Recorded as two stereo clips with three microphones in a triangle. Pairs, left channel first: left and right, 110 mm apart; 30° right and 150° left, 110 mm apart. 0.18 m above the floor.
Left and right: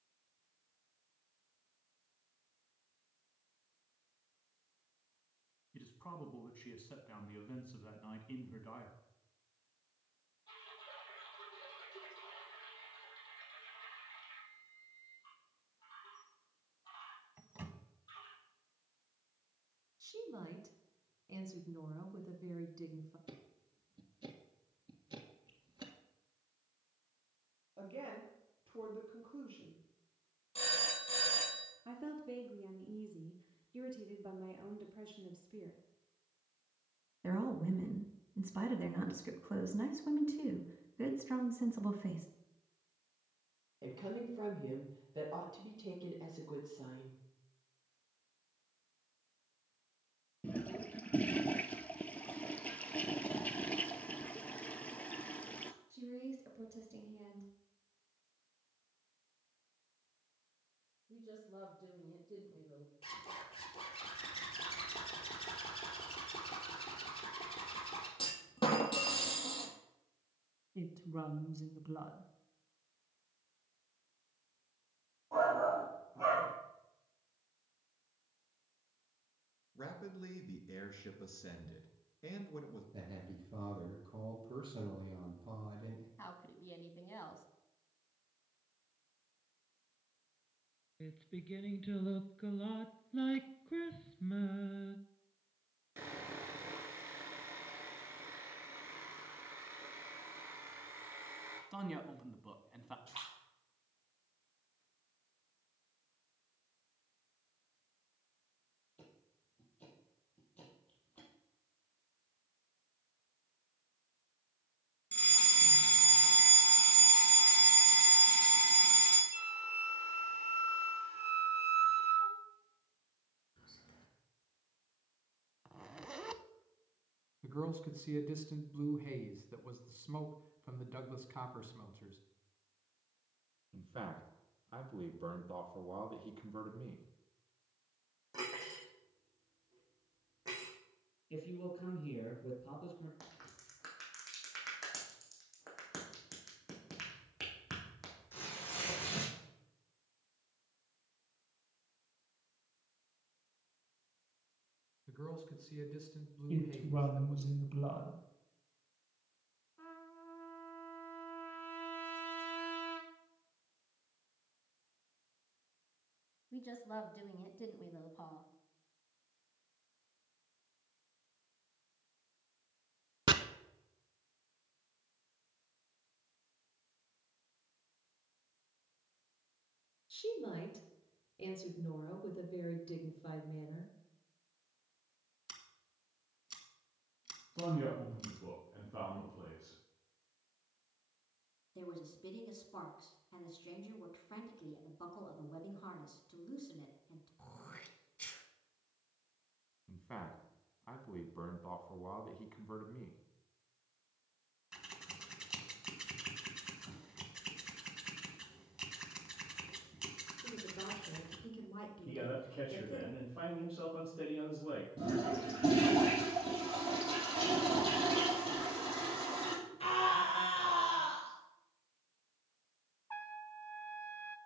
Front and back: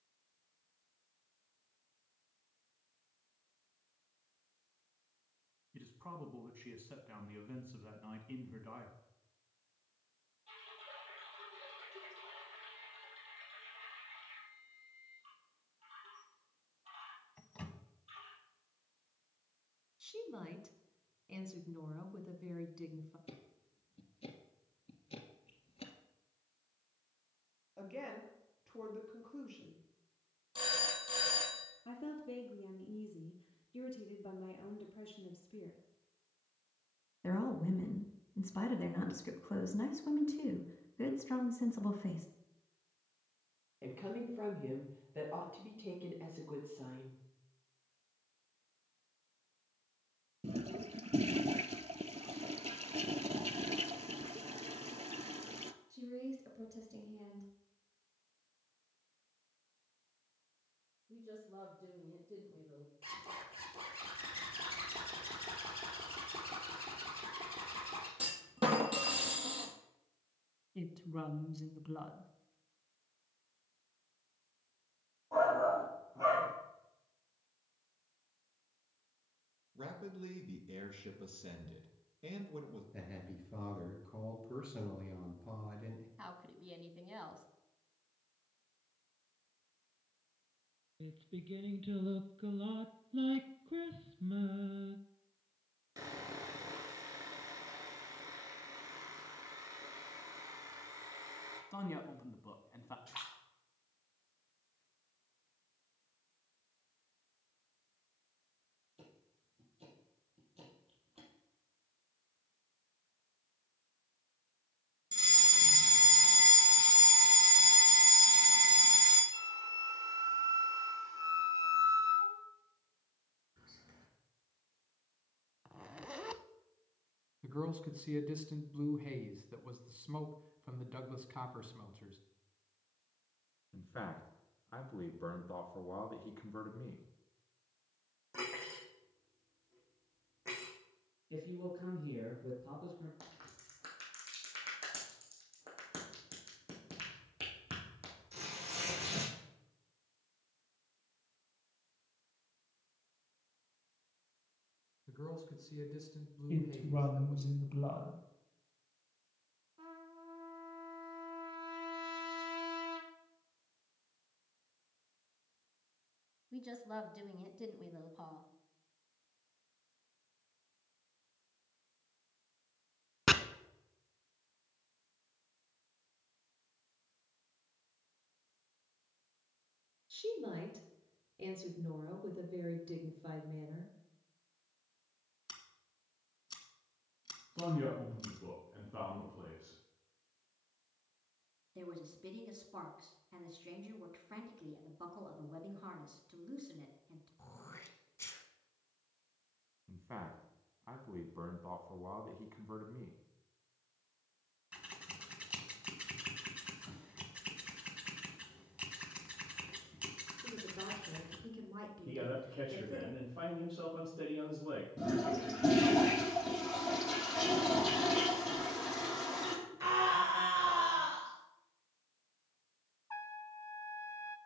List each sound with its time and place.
5.7 s a man speaking: 130° left, 1.2 m
10.5 s typing on a keyboard: 140° left, 5 m
17.4 s a microwave: 80° right, 0.8 m
20.0 s a woman speaking: 130° right, 1.6 m
23.3 s ticking: 45° right, 1.6 m
27.8 s a woman speaking: 125° right, 4 m
30.6 s a phone ringing: 115° left, 4.5 m
31.9 s a woman speaking: 50° right, 2 m
37.2 s a woman speaking: 55° right, 1.4 m
43.8 s a woman speaking: 140° right, 5 m
50.4 s a toilet flushing: 165° left, 0.6 m
55.9 s a woman speaking: 155° right, 3 m
61.1 s a woman speaking: 145° right, 6 m
63.0 s a zipper: 120° left, 2.5 m
68.2 s a clunk: 125° left, 1.8 m
70.8 s a woman speaking: 125° right, 1.1 m
75.3 s a shout: 150° right, 4.5 m
79.8 s a man speaking: 140° left, 2 m
82.9 s a man speaking: 130° right, 3.5 m
86.2 s a woman speaking: 85° left, 1.2 m
91.0 s singing: 175° left, 0.7 m
96.0 s sawing: 155° right, 1.9 m
101.7 s a man speaking: 5° right, 1.1 m
103.1 s a splash: 120° right, 4 m
109.0 s ticking: 165° left, 5 m
115.1 s a fire alarm: 155° left, 2.5 m
119.3 s a flute: 95° left, 2 m
123.6 s whispering: 115° left, 2.5 m
125.7 s a zipper: 155° right, 0.5 m
127.4 s a man speaking: 145° right, 1.3 m
133.7 s a man speaking: 95° right, 1.8 m
138.3 s cutlery clinking: 145° right, 5 m
141.3 s a man speaking: 110° left, 3.5 m
143.2 s a crack: straight behind, 4 m
148.3 s tearing paper: 160° left, 2.5 m
155.1 s a man speaking: 15° right, 1.9 m
156.5 s a woman speaking: 100° right, 3.5 m
159.8 s a trumpet: 155° left, 1.4 m
166.5 s a woman speaking: 85° left, 1.2 m
173.3 s chopping: 120° right, 0.6 m
180.1 s a woman speaking: 120° left, 2.5 m
185.5 s scissors: 65° right, 1.9 m
187.6 s a man speaking: 140° right, 2.5 m
191.8 s a woman speaking: 125° left, 2 m
197.4 s throat clearing: 20° left, 1.6 m
199.9 s a man speaking: 155° left, 1.1 m
204.7 s scissors: 160° right, 1.4 m
210.4 s a woman speaking: 110° left, 2 m
212.1 s a man speaking: 170° right, 5.5 m
215.0 s a toilet flushing: 130° right, 6.5 m
219.8 s a scream: 105° left, 2.5 m
223.1 s a trumpet: 25° left, 0.7 m